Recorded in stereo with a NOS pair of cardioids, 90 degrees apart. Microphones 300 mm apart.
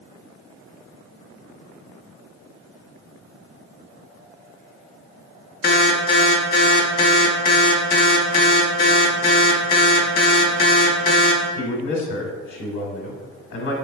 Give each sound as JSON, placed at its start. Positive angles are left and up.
{"t": 5.6, "sound": "an alarm", "azimuth_deg": 30, "distance_m": 0.7}
{"t": 11.6, "sound": "a man speaking", "azimuth_deg": 65, "distance_m": 1.0}